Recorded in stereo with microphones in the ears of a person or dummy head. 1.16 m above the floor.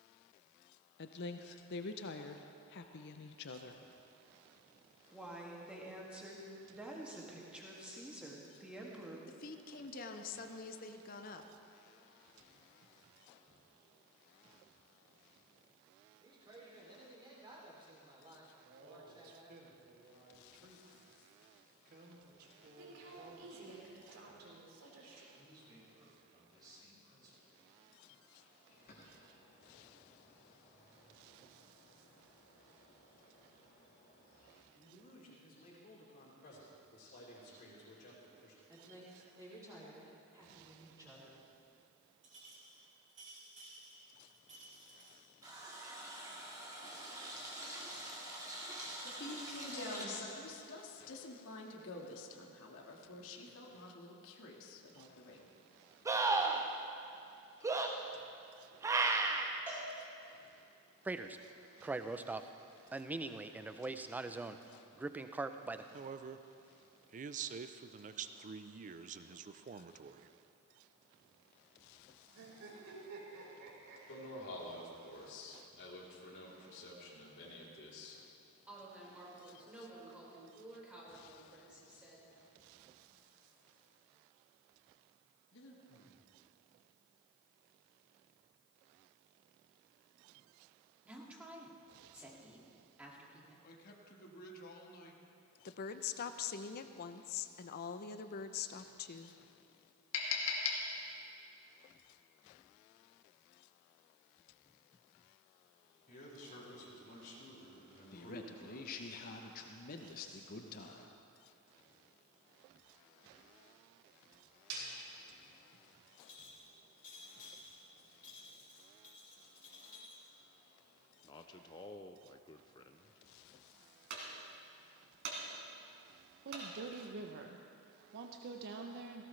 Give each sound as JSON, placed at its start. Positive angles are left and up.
{"t": 1.0, "sound": "a woman speaking", "side_deg": 60, "distance_m": 0.6}
{"t": 5.1, "sound": "a woman speaking", "side_deg": -5, "distance_m": 2.0}
{"t": 9.3, "sound": "a woman speaking", "side_deg": 40, "distance_m": 0.7}
{"t": 16.2, "sound": "a man speaking", "side_deg": -25, "distance_m": 3.0}
{"t": 18.6, "sound": "a man speaking", "side_deg": -50, "distance_m": 2.5}
{"t": 22.8, "sound": "a woman speaking", "side_deg": -85, "distance_m": 4.5}
{"t": 25.4, "sound": "a man speaking", "side_deg": -25, "distance_m": 6.5}
{"t": 28.7, "sound": "a bird", "side_deg": 50, "distance_m": 3.0}
{"t": 34.7, "sound": "a man speaking", "side_deg": 40, "distance_m": 2.5}
{"t": 36.4, "sound": "a man speaking", "side_deg": 50, "distance_m": 3.0}
{"t": 38.7, "sound": "a woman speaking", "side_deg": -20, "distance_m": 4.5}
{"t": 42.2, "sound": "a clink", "side_deg": -40, "distance_m": 4.0}
{"t": 45.4, "sound": "a running tap", "side_deg": -15, "distance_m": 1.9}
{"t": 49.0, "sound": "a woman speaking", "side_deg": 65, "distance_m": 2.5}
{"t": 50.4, "sound": "a woman speaking", "side_deg": 75, "distance_m": 1.8}
{"t": 56.0, "sound": "a scream", "side_deg": -15, "distance_m": 1.1}
{"t": 59.7, "sound": "a cowbell", "side_deg": -15, "distance_m": 5.0}
{"t": 61.0, "sound": "a man speaking", "side_deg": -10, "distance_m": 0.5}
{"t": 65.9, "sound": "a man speaking", "side_deg": -40, "distance_m": 0.6}
{"t": 72.3, "sound": "laughter", "side_deg": -85, "distance_m": 5.0}
{"t": 74.1, "sound": "a man speaking", "side_deg": 60, "distance_m": 3.5}
{"t": 78.7, "sound": "a woman speaking", "side_deg": -5, "distance_m": 4.5}
{"t": 85.5, "sound": "breathing", "side_deg": 65, "distance_m": 1.7}
{"t": 91.0, "sound": "a woman speaking", "side_deg": -5, "distance_m": 2.0}
{"t": 93.6, "sound": "a man speaking", "side_deg": 50, "distance_m": 1.5}
{"t": 95.7, "sound": "a woman speaking", "side_deg": 50, "distance_m": 0.6}
{"t": 100.1, "sound": "tapping", "side_deg": 70, "distance_m": 2.5}
{"t": 106.1, "sound": "a man speaking", "side_deg": 45, "distance_m": 5.5}
{"t": 108.1, "sound": "a man speaking", "side_deg": 50, "distance_m": 0.8}
{"t": 114.7, "sound": "a snare drum", "side_deg": -65, "distance_m": 6.5}
{"t": 116.2, "sound": "a clink", "side_deg": 45, "distance_m": 3.0}
{"t": 121.2, "sound": "a man speaking", "side_deg": 20, "distance_m": 0.5}
{"t": 124.1, "sound": "a clunk", "side_deg": -65, "distance_m": 3.5}
{"t": 126.5, "sound": "a woman speaking", "side_deg": -55, "distance_m": 0.8}